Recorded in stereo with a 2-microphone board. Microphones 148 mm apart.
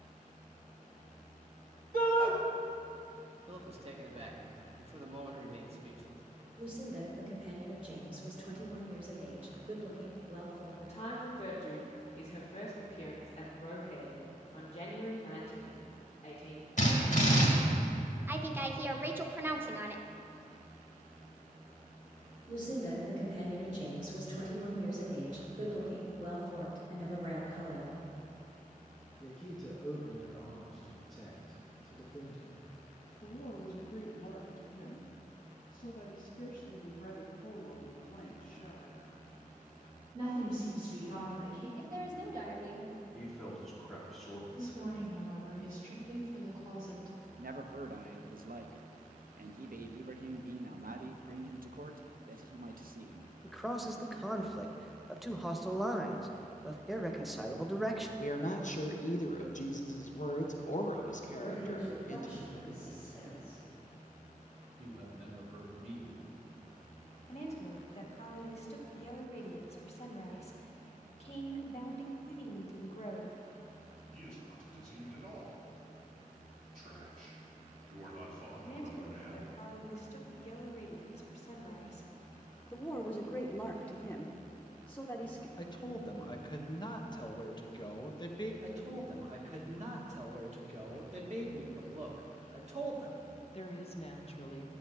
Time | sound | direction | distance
1.9 | a shout | 80° right | 1.5 m
3.5 | a man speaking | 45° right (ahead or behind) | 1.0 m
6.6 | a woman speaking | 65° right (ahead or behind) | 2.5 m
10.8 | a woman speaking | 45° left (ahead or behind) | 1.1 m
16.8 | a drill | 55° left (ahead or behind) | 1.5 m
18.3 | a woman speaking | 15° right (ahead or behind) | 0.6 m
22.5 | a woman speaking | 60° right (ahead or behind) | 2.5 m
29.2 | a man speaking | centre (ahead or behind) | 0.9 m
33.2 | a woman speaking | 65° left (ahead or behind) | 1.1 m
40.1 | a woman speaking | 35° right (ahead or behind) | 2.5 m
41.8 | a woman speaking | 65° right (ahead or behind) | 1.4 m
43.1 | a man speaking | centre (ahead or behind) | 2.0 m
44.5 | a woman speaking | 80° right | 3 m
47.4 | a man speaking | 75° right (ahead or behind) | 0.5 m
53.4 | a man speaking | centre (ahead or behind) | 0.6 m
58.2 | a woman speaking | 55° left (ahead or behind) | 0.7 m
61.4 | a man speaking | 15° right (ahead or behind) | 2.5 m
64.8 | a man speaking | 55° right (ahead or behind) | 1.9 m
67.3 | a woman speaking | 45° left (ahead or behind) | 1.4 m
74.1 | a man speaking | 80° right | 3 m
78.6 | a woman speaking | 50° left (ahead or behind) | 1.3 m
82.7 | a woman speaking | 10° left (ahead or behind) | 0.5 m
85.6 | a man speaking | 30° left (ahead or behind) | 0.7 m
88.6 | a man speaking | 50° right (ahead or behind) | 1.2 m
93.5 | a woman speaking | 40° left (ahead or behind) | 0.6 m